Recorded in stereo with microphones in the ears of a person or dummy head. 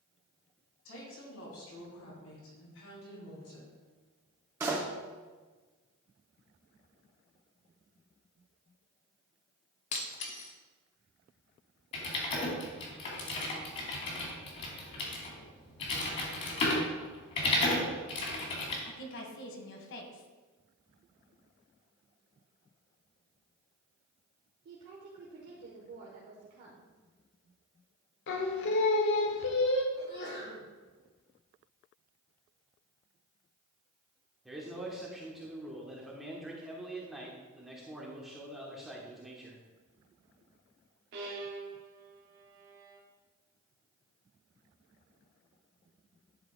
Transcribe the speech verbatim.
Take some lobster or crab meat and pound it in water. I think I see it in your face. You practically predicted the war that was to come. I'm gonna be... There is no exception to the rule that if a man drink heavily at night, the next morning will show the other side to his nature.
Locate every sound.
0.8 s a woman speaking: 80° left, 3 m; by 3.7 s 65° left (ahead or behind), 4.5 m
4.6 s a door slam: 10° right (ahead or behind), 0.7 m
9.9 s breaking glass: 40° left (ahead or behind), 1.2 m
11.9 s typing on a keyboard: 40° left (ahead or behind), 2.0 m
18.9 s a woman speaking: 70° left (ahead or behind), 1.7 m
24.6 s a woman speaking: 45° right (ahead or behind), 1.2 m
28.3 s singing: 70° left (ahead or behind), 0.9 m
29.9 s a sneeze: 55° left (ahead or behind), 3.5 m
34.5 s a man speaking: 5° right (ahead or behind), 1.0 m
41.1 s a violin: 45° right (ahead or behind), 1.2 m